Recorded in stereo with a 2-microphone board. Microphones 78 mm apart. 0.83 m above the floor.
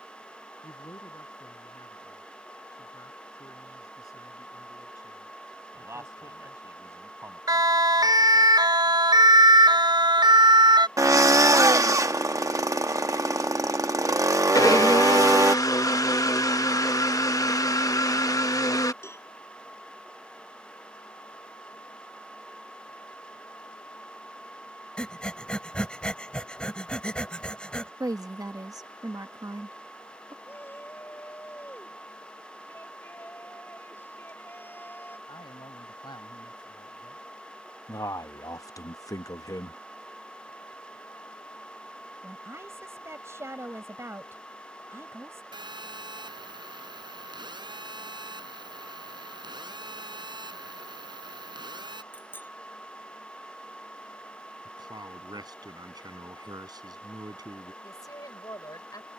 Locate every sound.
0.6 s a man speaking: 45° left (ahead or behind); by 6.7 s 55° left (ahead or behind)
5.7 s a man speaking: 40° right (ahead or behind)
7.5 s a siren: 55° right (ahead or behind); by 10.9 s 80° right
11.0 s a drill: 45° right (ahead or behind)
14.6 s a blender: 50° left (ahead or behind)
19.0 s a cowbell: 35° left (ahead or behind)
25.0 s breathing: 10° left (ahead or behind)
28.0 s a woman speaking: 55° right (ahead or behind)
30.4 s a shout: 30° left (ahead or behind)
35.3 s a man speaking: 80° left
37.9 s a man speaking: 50° left (ahead or behind)
42.2 s a woman speaking: 35° right (ahead or behind)
45.5 s a phone buzzing: 85° right
52.1 s a bicycle bell: 30° left (ahead or behind)
54.6 s a man speaking: 65° right (ahead or behind)
57.8 s a woman speaking: 55° left (ahead or behind)